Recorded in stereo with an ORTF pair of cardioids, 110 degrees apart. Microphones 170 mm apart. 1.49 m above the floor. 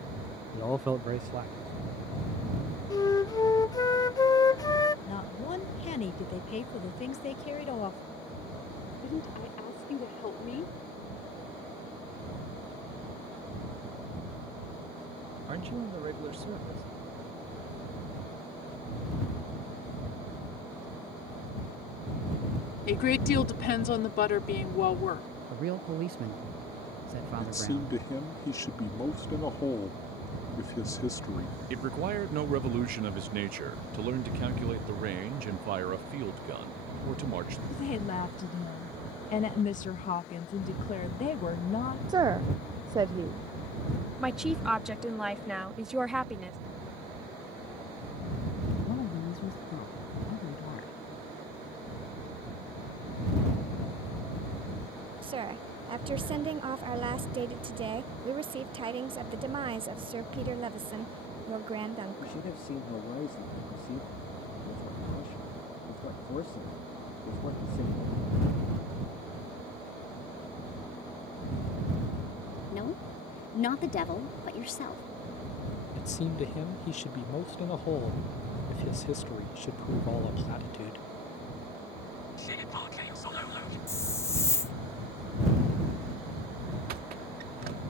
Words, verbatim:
It all felt very slack. Not one penny did they pay for the things they carried off. Didn't I ask you to help me? Aren't you in the regular service? A great deal depends on the butter being well worked. A real policeman, said Father Brown. It seemed to him he should be most in a hole with his history. It required no revolution of his nature to learn to calculate the range and fire a field gun, or to march them. They laughed at him and at Mister Hawkins and declared they were not. Sir, said he, my chief object in life now is your happiness. One of these was dark, very dark. Sir, after sending off our last data today, we received tidings of the demise of Sir Peter Levison, your granduncle. We should have seen how wisely he proceeded, with what caution, with what foresight, with what decision. No, not the devil, but yourself. It seemed to him he should be most in a hole if his history should prove all a platitude.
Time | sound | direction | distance
0.5 | a man speaking | 35° left | ?
2.9 | a flute | 20° left | ?
5.0 | a woman speaking | 40° left | ?
9.0 | a woman speaking | 50° left | ?
15.5 | a man speaking | 35° right | ?
22.9 | a woman speaking | 65° left | ?
25.5 | a man speaking | 65° right | ?
27.4 | a man speaking | 20° left | ?
31.7 | a man speaking | 60° right | ?
37.7 | a woman speaking | 45° left | ?
42.1 | a woman speaking | 25° right | ?
44.2 | a woman speaking | 5° right | ?
48.8 | a woman speaking | 70° left | ?
55.2 | a woman speaking | 30° right | ?
62.2 | a man speaking | 50° left | ?
72.7 | a woman speaking | 55° left | ?
76.0 | a man speaking | 45° left | ?
82.4 | whispering | 20° left | ?
83.9 | a hiss | 15° left | ?
86.9 | a squeak | 65° right | ?